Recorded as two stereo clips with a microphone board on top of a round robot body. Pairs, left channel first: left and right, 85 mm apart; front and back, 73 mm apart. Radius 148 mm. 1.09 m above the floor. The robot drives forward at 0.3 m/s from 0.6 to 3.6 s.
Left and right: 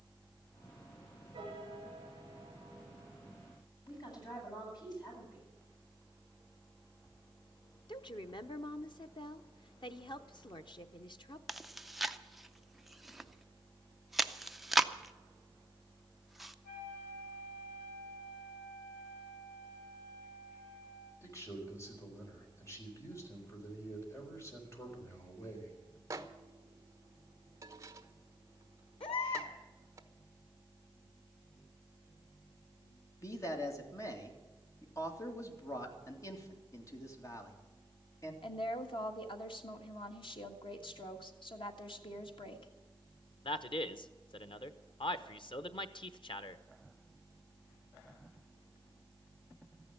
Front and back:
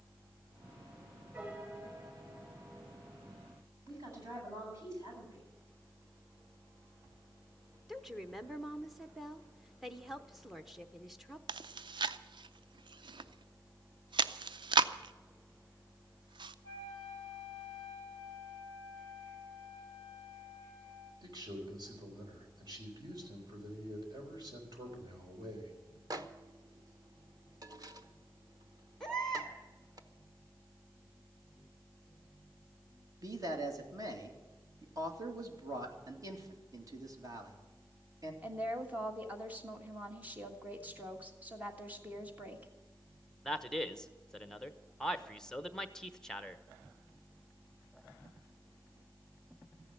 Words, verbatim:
We've got to drive a long piece, haven't we? Don't you remember, Mama, said Belle, that he helped his lordship in his trouble? Dick showed Lucy the letter, and she abused him for that he had ever sent Torpenhow away. Be that as it may, the author was brought an infant into this valley. And, and therewithal the other smote him on his shield great strokes, so that their spears break. That it is, said another. I freeze so that my teeth chatter.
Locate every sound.
1.3 s a piano: 115° right, 4 m; by 3.3 s 125° right, 4.5 m
3.9 s a woman speaking: 130° left, 9.5 m
7.9 s a woman speaking: 95° left, 1.0 m
11.5 s chewing: straight behind, 0.6 m
16.6 s a flute: 165° left, 6.5 m
21.2 s a man speaking: 150° left, 4.5 m
26.1 s a microwave: 145° right, 1.2 m
29.0 s a baby crying: 85° left, 2 m
33.2 s a man speaking: 140° left, 2.5 m
38.4 s a woman speaking: 110° left, 1.8 m
43.5 s a man speaking: 85° left, 1.1 m